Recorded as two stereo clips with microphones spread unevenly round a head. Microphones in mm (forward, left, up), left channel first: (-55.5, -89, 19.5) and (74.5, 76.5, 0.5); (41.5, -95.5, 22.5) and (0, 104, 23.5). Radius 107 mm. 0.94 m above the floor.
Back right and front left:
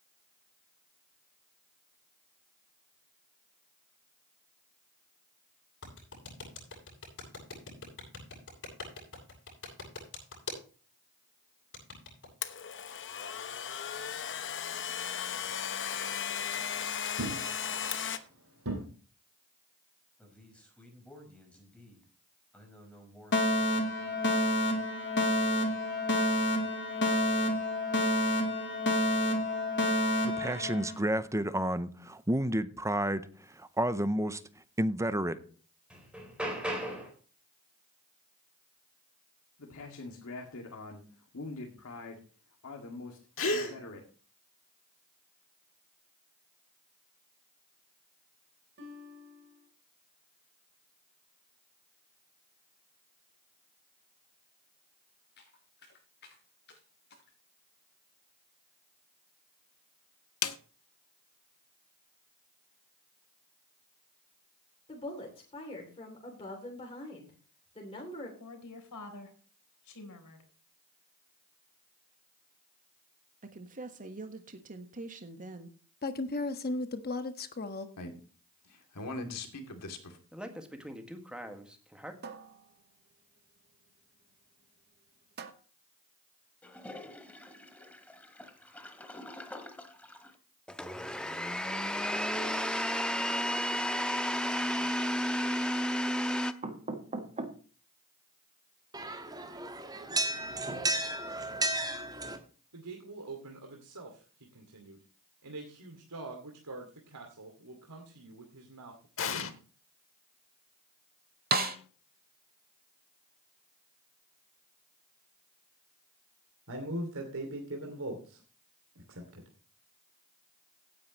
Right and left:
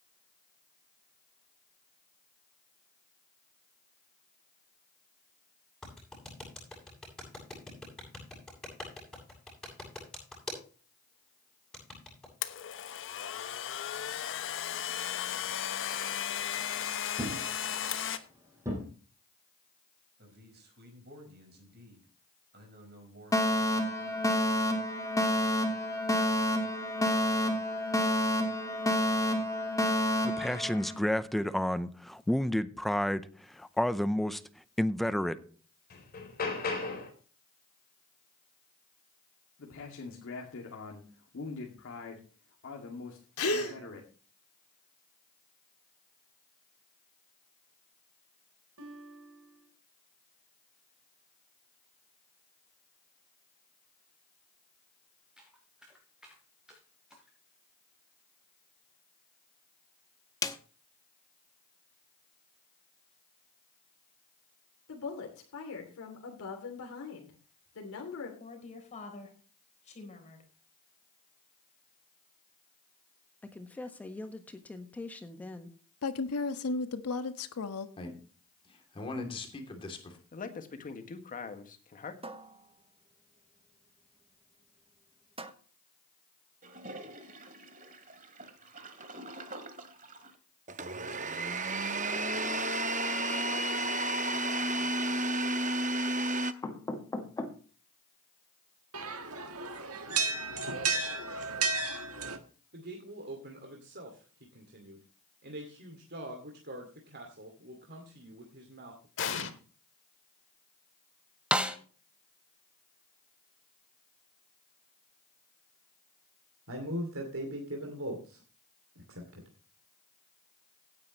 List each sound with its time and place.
5.8 s a clap: 165° right, 8 m
12.4 s a blender: 100° right, 1.1 m
17.2 s a thud: 25° left, 6 m
20.2 s a man speaking: 145° left, 5 m
23.3 s a fire alarm: 150° right, 2.5 m
30.2 s a man speaking: 10° left, 0.6 m
35.9 s hammering: 35° right, 4 m
39.6 s a man speaking: 110° right, 2.5 m
43.4 s a gasp: 100° right, 2 m
48.8 s a guitar: 90° left, 4 m
55.4 s footsteps: 170° right, 4 m
60.4 s a snare drum: 155° right, 0.7 m
64.9 s a woman speaking: 65° right, 3 m
68.4 s a woman speaking: 140° right, 4 m
73.4 s a woman speaking: 5° left, 1.3 m
76.0 s a woman speaking: 80° right, 1.3 m
78.0 s a man speaking: 145° right, 3 m
80.3 s a man speaking: 30° right, 1.8 m
82.2 s a cupboard door: 45° left, 1.3 m
86.6 s a toilet flushing: 150° left, 1.2 m
90.7 s a blender: 150° left, 0.5 m
96.6 s knocking: 5° right, 1.6 m
98.9 s a bell: 125° left, 1.5 m
102.7 s a man speaking: 60° left, 2.5 m
109.2 s an explosion: 110° right, 1.2 m
111.5 s a snare drum: 20° left, 0.9 m
116.7 s a man speaking: 80° left, 2.5 m